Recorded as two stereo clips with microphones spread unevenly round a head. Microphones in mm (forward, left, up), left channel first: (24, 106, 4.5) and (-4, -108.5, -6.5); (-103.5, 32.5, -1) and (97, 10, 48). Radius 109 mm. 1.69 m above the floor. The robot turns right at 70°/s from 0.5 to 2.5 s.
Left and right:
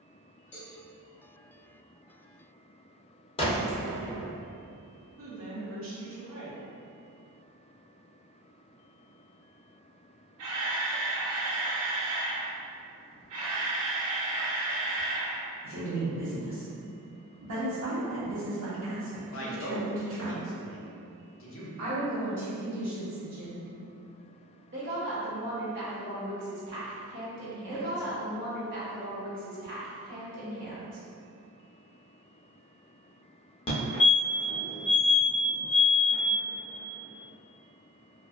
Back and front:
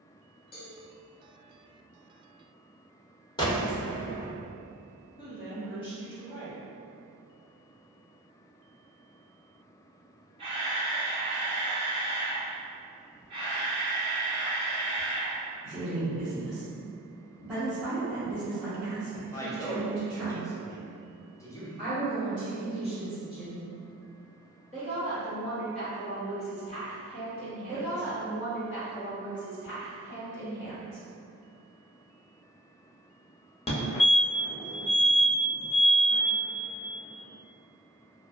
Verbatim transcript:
Who then urged you to write? You're doing business. But in spite of that businesslike aspect, I you don't. turned to travel. Please, Lee. Did you? I work only on two conditions, Jin. They got up and wandered back along Wiggs's path, hand in hand. They got up and wandered back along Wiggs's path, hand in hand.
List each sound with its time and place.
0.5 s a cowbell: 125° left, 0.7 m; by 0.7 s 140° left, 0.7 m
3.4 s a door slam: 100° left, 0.5 m
5.2 s a woman speaking: 115° right, 0.9 m
10.4 s a camera shutter: 70° right, 0.6 m
15.6 s a woman speaking: 85° right, 0.7 m
19.3 s a man speaking: 90° left, 0.5 m
21.8 s a woman speaking: 115° right, 1.5 m
24.7 s a woman speaking: 120° right, 0.9 m
27.7 s a woman speaking: 150° right, 0.9 m
33.7 s a fire alarm: 145° left, 0.5 m